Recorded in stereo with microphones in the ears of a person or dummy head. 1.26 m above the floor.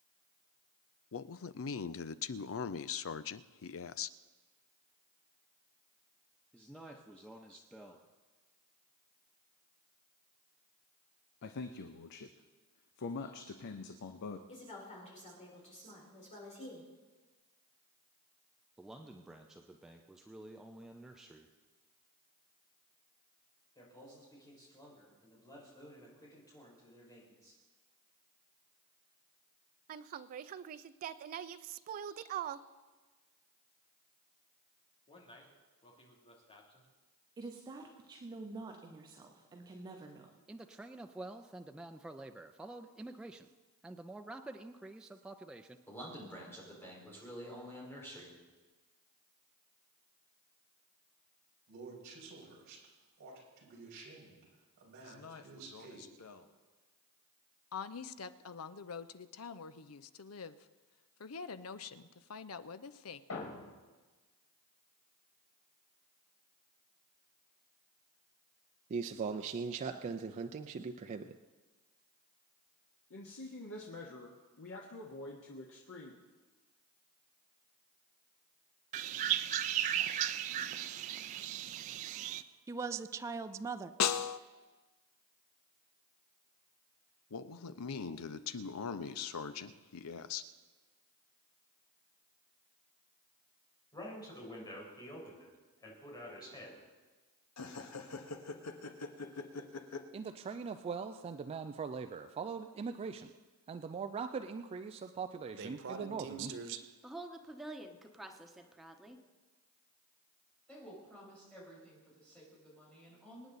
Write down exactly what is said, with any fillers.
"What will it mean to the two armies, Sergeant?" he asked. His knife was on his belt. I thank your lordship, for much depends upon both. Isabel found herself able to smile as well as he. The London branch of the bank was really only a nursery. Their pulses became stronger, and the blood flowed in a quickened torrent through their veins. I'm hungry, hungry to death, and now you've spoiled it all. One night, while he was thus absent, it is that which you know not in yourself, and can never know. In the train of wealth and demand for labor followed immigration, and the more rapid increase of population. The London branch of the bank was really only a nursery. Lord Chislehurst ought to be ashamed. A man his knife was on his belt. On he stepped along the road to the town where he used to live, for he had a notion to find out whether the thing... The use of all machine shotguns in hunting should be prohibited. In seeking this measure, we have to avoid two extremes. He was the child's mother. "What will it mean to the two armies, Sergeant?" he asked. Running to the window, he opened it and put out his head. In the train of wealth and demand for labor followed immigration, and the more rapid increase of population in the northern... Teamsters. Behold the pavilion, Caprasso said proudly. They will promise everything for the sake of the money, and on the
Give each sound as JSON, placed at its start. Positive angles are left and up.
{"t": 1.1, "sound": "a man speaking", "side_deg": 60, "distance_m": 0.5}
{"t": 6.5, "sound": "a man speaking", "side_deg": 5, "distance_m": 0.9}
{"t": 11.4, "sound": "a man speaking", "side_deg": 55, "distance_m": 0.8}
{"t": 14.5, "sound": "a woman speaking", "side_deg": 35, "distance_m": 4.0}
{"t": 18.8, "sound": "a man speaking", "side_deg": -5, "distance_m": 0.7}
{"t": 23.8, "sound": "a man speaking", "side_deg": 20, "distance_m": 5.5}
{"t": 29.9, "sound": "a woman speaking", "side_deg": -45, "distance_m": 0.7}
{"t": 35.1, "sound": "a man speaking", "side_deg": 30, "distance_m": 3.0}
{"t": 37.4, "sound": "a woman speaking", "side_deg": -25, "distance_m": 1.2}
{"t": 40.5, "sound": "a man speaking", "side_deg": -5, "distance_m": 0.6}
{"t": 45.9, "sound": "a man speaking", "side_deg": 10, "distance_m": 5.0}
{"t": 51.7, "sound": "a man speaking", "side_deg": -55, "distance_m": 6.0}
{"t": 55.0, "sound": "a man speaking", "side_deg": 75, "distance_m": 1.7}
{"t": 57.7, "sound": "a woman speaking", "side_deg": 70, "distance_m": 0.8}
{"t": 63.3, "sound": "a thud", "side_deg": 80, "distance_m": 3.5}
{"t": 68.9, "sound": "a man speaking", "side_deg": -40, "distance_m": 0.6}
{"t": 73.1, "sound": "a man speaking", "side_deg": 70, "distance_m": 1.6}
{"t": 78.9, "sound": "a bird", "side_deg": -40, "distance_m": 0.7}
{"t": 82.7, "sound": "a woman speaking", "side_deg": -20, "distance_m": 0.7}
{"t": 84.0, "sound": "a snare drum", "side_deg": 80, "distance_m": 0.6}
{"t": 87.3, "sound": "a man speaking", "side_deg": 80, "distance_m": 0.9}
{"t": 93.9, "sound": "a man speaking", "side_deg": 20, "distance_m": 5.0}
{"t": 97.6, "sound": "laughter", "side_deg": 80, "distance_m": 1.8}
{"t": 100.1, "sound": "a man speaking", "side_deg": -35, "distance_m": 0.5}
{"t": 105.5, "sound": "a man speaking", "side_deg": -65, "distance_m": 1.8}
{"t": 107.0, "sound": "a woman speaking", "side_deg": -5, "distance_m": 1.1}
{"t": 110.7, "sound": "a woman speaking", "side_deg": 5, "distance_m": 6.5}